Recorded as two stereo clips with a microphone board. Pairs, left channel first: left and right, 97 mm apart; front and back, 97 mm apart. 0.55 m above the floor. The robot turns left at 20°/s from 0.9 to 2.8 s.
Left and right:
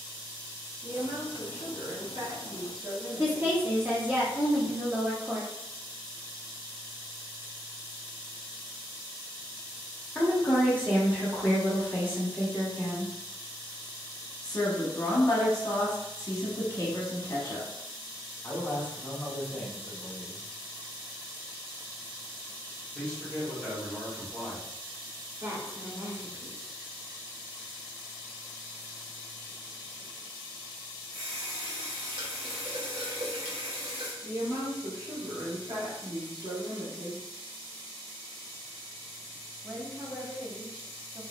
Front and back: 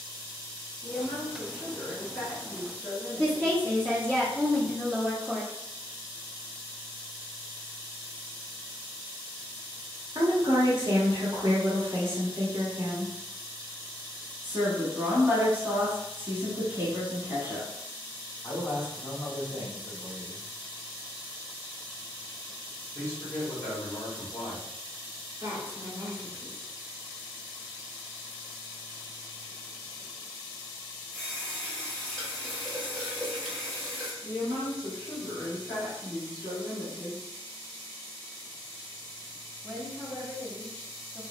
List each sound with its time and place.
0.8 s a woman speaking: 60° right, 1.9 m; by 3.6 s 95° right, 1.9 m
3.2 s a woman speaking: 65° right, 0.9 m
10.2 s a woman speaking: 160° right, 1.1 m
14.4 s a woman speaking: 125° left, 1.0 m
18.4 s a man speaking: 30° left, 0.9 m
22.9 s a man speaking: 25° left, 1.2 m
25.4 s a woman speaking: 135° right, 1.0 m
31.1 s a running tap: 90° right, 1.1 m
34.2 s a woman speaking: 75° right, 1.4 m
39.6 s a woman speaking: 30° right, 0.8 m